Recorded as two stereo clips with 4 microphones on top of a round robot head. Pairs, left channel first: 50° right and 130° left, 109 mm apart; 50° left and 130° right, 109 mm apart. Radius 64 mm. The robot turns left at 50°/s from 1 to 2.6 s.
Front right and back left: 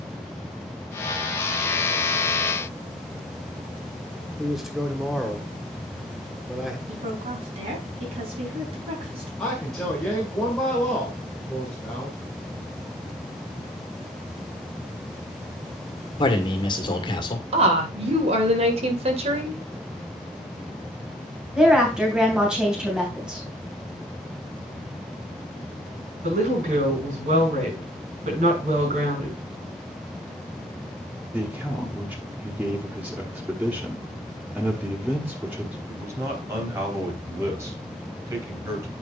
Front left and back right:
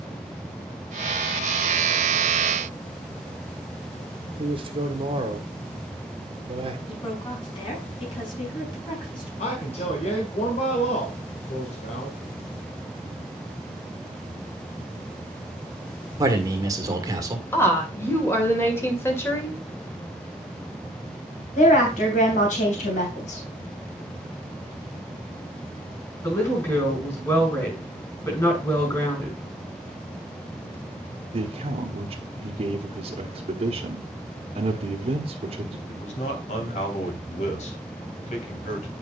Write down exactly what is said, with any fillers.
We used to go tomorrow. But I, you broke off there because we were at breakfast. I can tell you ain't one by law. Pardon me, Missus Oldcastle. Ah, you are the nineteenth century? Thereafter, Grandma changed her methods. The little girl was well-read, but not well-grounded. The account which he gave of his expedition and of the events which it was not unalloyed bliss, taking her to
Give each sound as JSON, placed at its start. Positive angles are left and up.
{"t": 4.4, "sound": "a man speaking", "azimuth_deg": -140, "distance_m": 1.9}
{"t": 6.9, "sound": "a woman speaking", "azimuth_deg": 95, "distance_m": 5.5}
{"t": 9.4, "sound": "a man speaking", "azimuth_deg": 40, "distance_m": 2.5}
{"t": 16.2, "sound": "a man speaking", "azimuth_deg": -80, "distance_m": 1.9}
{"t": 17.5, "sound": "a woman speaking", "azimuth_deg": 115, "distance_m": 2.5}
{"t": 21.6, "sound": "a woman speaking", "azimuth_deg": 50, "distance_m": 3.0}
{"t": 26.2, "sound": "a woman speaking", "azimuth_deg": 115, "distance_m": 6.5}
{"t": 31.3, "sound": "a man speaking", "azimuth_deg": -145, "distance_m": 1.5}
{"t": 35.9, "sound": "a man speaking", "azimuth_deg": 70, "distance_m": 3.5}